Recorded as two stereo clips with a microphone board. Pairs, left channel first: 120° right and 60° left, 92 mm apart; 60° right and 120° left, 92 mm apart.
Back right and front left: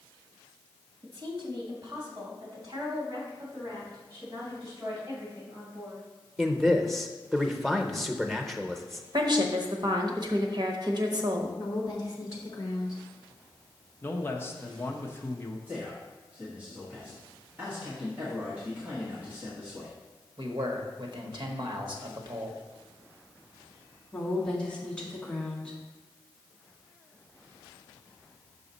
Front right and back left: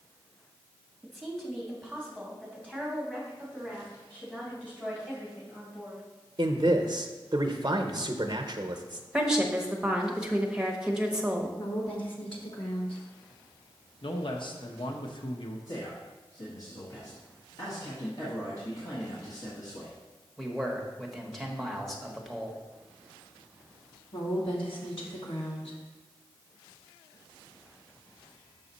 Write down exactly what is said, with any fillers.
It seemed to me impossible that the terrible wreck of the raft should not have destroyed everything on board. In this, the refined supernaturalists. Friendship is the bond between a pair of kindred souls. Raoul bent his knee to the ground. No less than one with whom you... There, said Missus Oldcastle. Ask Captain Everard to be kind enough to step this way. We were within ten miles of the pole. Raoul bent his knee to the ground.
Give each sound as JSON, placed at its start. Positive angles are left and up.
{"t": 1.0, "sound": "a woman speaking", "azimuth_deg": 30, "distance_m": 1.5}
{"t": 6.4, "sound": "a man speaking", "azimuth_deg": 150, "distance_m": 0.6}
{"t": 9.1, "sound": "a woman speaking", "azimuth_deg": 40, "distance_m": 1.0}
{"t": 11.6, "sound": "a woman speaking", "azimuth_deg": -75, "distance_m": 1.2}
{"t": 14.0, "sound": "a man speaking", "azimuth_deg": -60, "distance_m": 0.7}
{"t": 15.7, "sound": "a man speaking", "azimuth_deg": -10, "distance_m": 1.5}
{"t": 20.4, "sound": "a man speaking", "azimuth_deg": 30, "distance_m": 1.1}
{"t": 24.1, "sound": "a woman speaking", "azimuth_deg": -40, "distance_m": 1.7}